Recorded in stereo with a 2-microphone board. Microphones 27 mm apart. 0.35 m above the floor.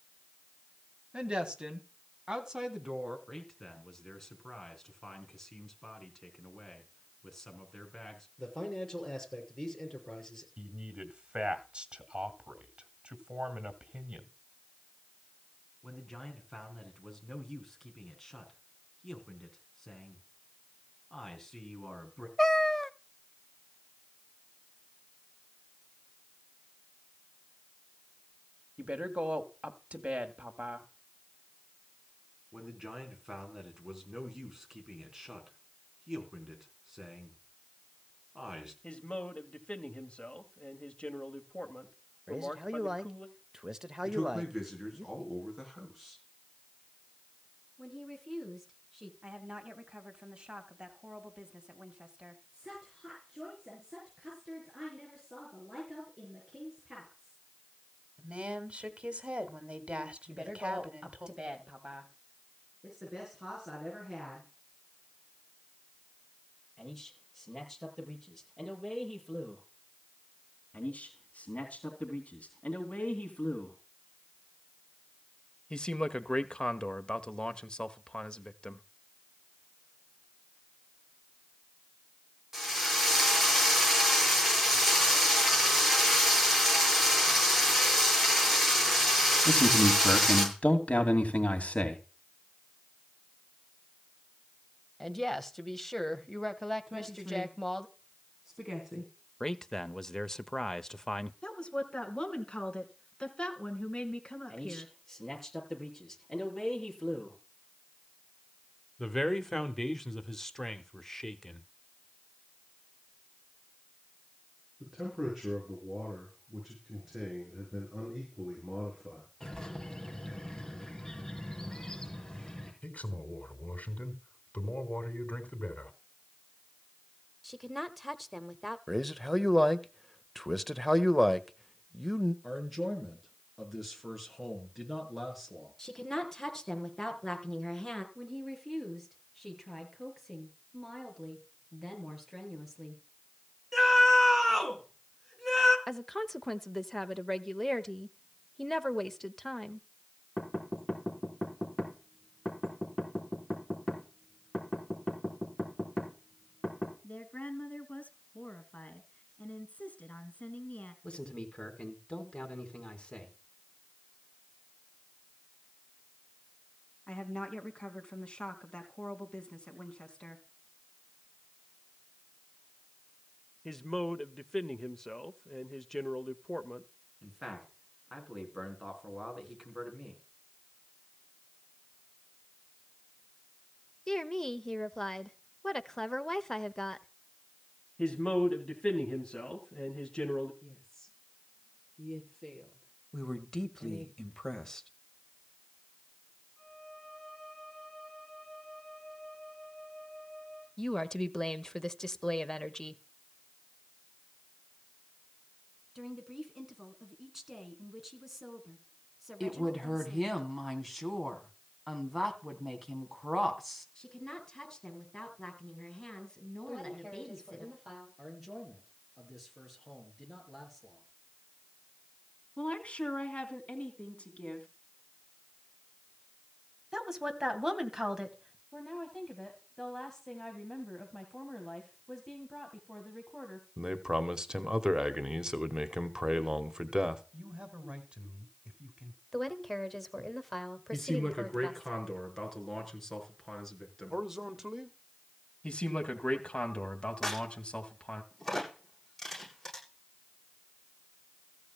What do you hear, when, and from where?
1.1 s a woman speaking: 40° right (ahead or behind), 2 m; by 3.2 s 20° right (ahead or behind), 2.5 m
3.3 s a man speaking: 15° left (ahead or behind), 4 m
8.4 s a man speaking: 20° left (ahead or behind), 6.5 m
10.6 s a man speaking: 50° right (ahead or behind), 2 m
15.8 s a man speaking: 15° left (ahead or behind), 4 m
22.4 s a cat meowing: 10° left (ahead or behind), 0.6 m
28.8 s a woman speaking: 60° right (ahead or behind), 1.8 m
32.5 s a man speaking: 15° right (ahead or behind), 4.5 m
38.8 s a man speaking: 45° left (ahead or behind), 2.5 m
42.3 s a man speaking: 25° right (ahead or behind), 0.9 m
44.0 s a man speaking: 10° right (ahead or behind), 4 m
47.8 s a woman speaking: 5° right (ahead or behind), 3.5 m
49.2 s a woman speaking: 40° right (ahead or behind), 2 m
52.5 s a woman speaking: 20° right (ahead or behind), 5.5 m
58.2 s a woman speaking: 55° right (ahead or behind), 1.8 m
60.3 s a woman speaking: 35° right (ahead or behind), 2.5 m
62.8 s a man speaking: 20° right (ahead or behind), 5.5 m
66.8 s a man speaking: 5° left (ahead or behind), 7 m
70.7 s a man speaking: 60° left (ahead or behind), 3 m
75.7 s a man speaking: 30° left (ahead or behind), 1.1 m
82.5 s a drill: 10° right (ahead or behind), 7.5 m
89.5 s a man speaking: 60° left (ahead or behind), 3 m
95.0 s a woman speaking: 10° left (ahead or behind), 1.4 m
96.9 s a woman speaking: 10° right (ahead or behind), 3.5 m
99.4 s a man speaking: 15° left (ahead or behind), 0.8 m
101.4 s a woman speaking: 35° left (ahead or behind), 3.5 m
104.5 s a man speaking: 15° left (ahead or behind), 6 m
109.0 s a man speaking: 10° left (ahead or behind), 1.3 m
114.8 s a man speaking: 10° right (ahead or behind), 5.5 m
119.4 s a bird: 20° left (ahead or behind), 4 m
122.8 s a man speaking: 65° left (ahead or behind), 3 m
127.4 s a woman speaking: 5° right (ahead or behind), 1.0 m
128.9 s a man speaking: 5° left (ahead or behind), 1.0 m
132.4 s a man speaking: centre (ahead or behind), 4.5 m
135.8 s a woman speaking: 15° left (ahead or behind), 4.5 m
138.2 s a woman speaking: centre (ahead or behind), 6 m
143.7 s a scream: 5° right (ahead or behind), 4.5 m
145.9 s a woman speaking: 10° left (ahead or behind), 0.9 m
150.4 s knocking: 25° left (ahead or behind), 4 m
157.0 s a woman speaking: 65° left (ahead or behind), 3 m
161.0 s a man speaking: 40° left (ahead or behind), 4 m
167.1 s a woman speaking: 35° left (ahead or behind), 3.5 m
173.7 s a man speaking: 10° left (ahead or behind), 0.9 m
177.2 s a man speaking: 5° right (ahead or behind), 4.5 m
184.1 s a woman speaking: 20° left (ahead or behind), 0.9 m
188.0 s a man speaking: 30° left (ahead or behind), 2.5 m
190.6 s a woman speaking: 15° left (ahead or behind), 6.5 m
193.1 s a woman speaking: 20° left (ahead or behind), 1.9 m
196.6 s a violin: centre (ahead or behind), 9 m
200.8 s a woman speaking: 20° left (ahead or behind), 1.1 m
205.9 s a woman speaking: 10° right (ahead or behind), 3 m
209.4 s a woman speaking: centre (ahead or behind), 3 m
213.9 s a woman speaking: 30° left (ahead or behind), 5.5 m
216.7 s a woman speaking: 10° right (ahead or behind), 8 m
218.2 s a man speaking: centre (ahead or behind), 5.5 m
222.6 s a woman speaking: 50° left (ahead or behind), 3.5 m
226.9 s a woman speaking: 20° right (ahead or behind), 2 m
228.7 s a woman speaking: 15° left (ahead or behind), 2 m
233.8 s a man speaking: 30° right (ahead or behind), 1.2 m
237.3 s a man speaking: 55° right (ahead or behind), 2 m
239.3 s a woman speaking: centre (ahead or behind), 1.4 m
240.9 s a man speaking: 15° left (ahead or behind), 5 m
244.1 s a man speaking: 20° right (ahead or behind), 1.3 m
245.6 s a man speaking: 45° left (ahead or behind), 2 m
247.2 s a crack: 10° left (ahead or behind), 8.5 m